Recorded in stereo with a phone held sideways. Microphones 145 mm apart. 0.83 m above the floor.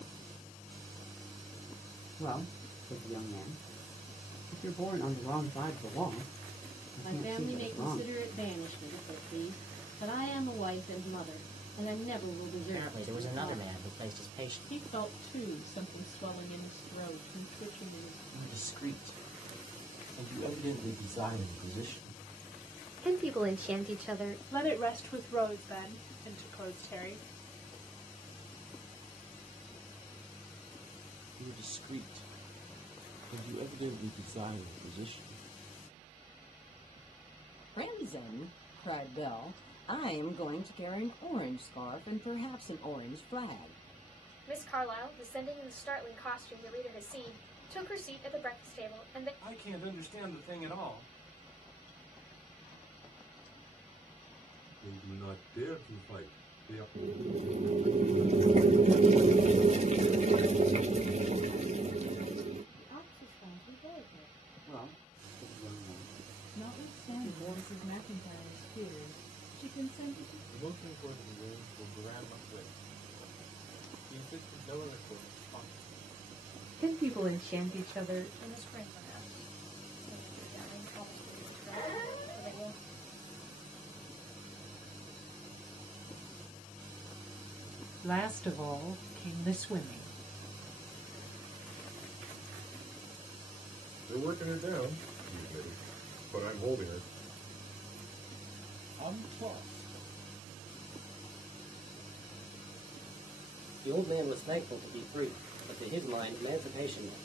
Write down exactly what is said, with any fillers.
Well, said the young man, if you're born on the wrong side of the wall, my family may consider it banishment, if they please, but I am a wife and mother, and I never will desert. Apparently there was another man who placed his patient. He felt, too, something swelling in his throat and twitching in his throat. Discreet. And you evidently desire the position. Can people enchant each other? Let it rest with Rose, then, interposed Harry. You are discreet, and you evidently desire the position. Ramsden, cried Belle, I am going to carry an orange scarf and perhaps an orange flag. Miss Carlyle, descending in the startling costume the reader has seen, took her seat at the breakfast table, and they... I can't understand the thing at all. They do not dare to fight. They are... Well, notwithstanding Missus McIntyre's fears, she consented to... Looking for the room for Grandma Grace. He insisted no one was responsible. Can people enchant each other? In the spring, perhaps. They will. Last of all came the swimming. They're working her down, he admitted, but I'm holding her. I'm tossed. The old man was thankful to be free, but to his mind, emancipation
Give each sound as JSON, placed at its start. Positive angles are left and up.
{"t": 2.2, "sound": "a man speaking", "side_deg": 20, "distance_m": 1.0}
{"t": 7.0, "sound": "a woman speaking", "side_deg": 55, "distance_m": 2.0}
{"t": 12.6, "sound": "a man speaking", "side_deg": -30, "distance_m": 1.0}
{"t": 14.7, "sound": "a woman speaking", "side_deg": 50, "distance_m": 1.3}
{"t": 18.3, "sound": "a man speaking", "side_deg": 15, "distance_m": 2.0}
{"t": 23.0, "sound": "a woman speaking", "side_deg": -10, "distance_m": 0.9}
{"t": 24.5, "sound": "a woman speaking", "side_deg": 15, "distance_m": 1.0}
{"t": 31.4, "sound": "a man speaking", "side_deg": -40, "distance_m": 0.7}
{"t": 37.8, "sound": "a woman speaking", "side_deg": 35, "distance_m": 0.6}
{"t": 44.5, "sound": "a woman speaking", "side_deg": 10, "distance_m": 2.0}
{"t": 49.4, "sound": "a man speaking", "side_deg": 20, "distance_m": 2.0}
{"t": 54.8, "sound": "a man speaking", "side_deg": 15, "distance_m": 2.5}
{"t": 57.0, "sound": "boiling", "side_deg": -50, "distance_m": 0.6}
{"t": 62.8, "sound": "a woman speaking", "side_deg": 65, "distance_m": 2.0}
{"t": 64.7, "sound": "a man speaking", "side_deg": 10, "distance_m": 1.9}
{"t": 66.5, "sound": "a woman speaking", "side_deg": 45, "distance_m": 1.2}
{"t": 70.5, "sound": "a man speaking", "side_deg": 30, "distance_m": 1.2}
{"t": 76.8, "sound": "a woman speaking", "side_deg": -5, "distance_m": 1.4}
{"t": 78.4, "sound": "a woman speaking", "side_deg": 10, "distance_m": 2.5}
{"t": 81.7, "sound": "a squeak", "side_deg": 35, "distance_m": 0.9}
{"t": 88.0, "sound": "a woman speaking", "side_deg": 5, "distance_m": 1.3}
{"t": 94.1, "sound": "a man speaking", "side_deg": -15, "distance_m": 1.7}
{"t": 99.0, "sound": "a man speaking", "side_deg": -45, "distance_m": 0.8}
{"t": 103.8, "sound": "a man speaking", "side_deg": -30, "distance_m": 1.5}